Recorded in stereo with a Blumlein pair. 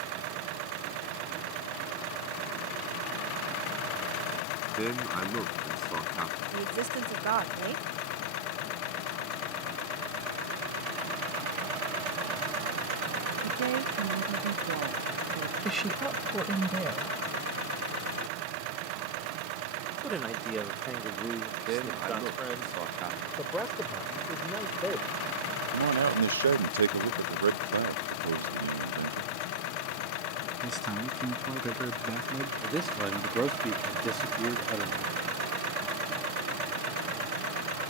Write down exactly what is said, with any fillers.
Then I looked and saw Catherine. The existence of God, eh? Today can never be bright. Is she up or in bed? What an idea of a kangaroo. Then I looked and saw Catherine. The breast of her is nice big. Come on out in the shed and take a look at the red flag, proposed the man. This time, King Twiga heard back leg. This time, the grosbeak had disappeared utterly.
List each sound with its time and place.
4.8 s a man speaking: 5° right
6.5 s a woman speaking: 55° right
13.4 s a woman speaking: 60° right
15.6 s a woman speaking: 10° right
20.0 s a man speaking: 15° right
21.7 s a man speaking: 40° right
23.4 s a man speaking: 5° left
25.7 s a man speaking: 70° right
30.6 s a man speaking: 15° right
32.6 s a man speaking: 10° right